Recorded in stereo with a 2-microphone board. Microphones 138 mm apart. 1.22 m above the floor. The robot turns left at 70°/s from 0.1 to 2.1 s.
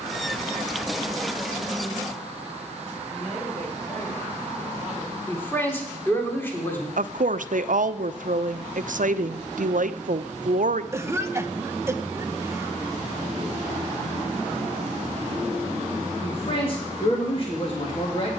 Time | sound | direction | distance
3.1 | a man speaking | 15° left (ahead or behind) | 8 m
5.3 | a man speaking | 15° left (ahead or behind) | 3.5 m
7.0 | a woman speaking | 70° right (ahead or behind) | 0.7 m
10.9 | a cough | 20° right (ahead or behind) | 1.2 m
16.2 | a man speaking | 40° left (ahead or behind) | 2 m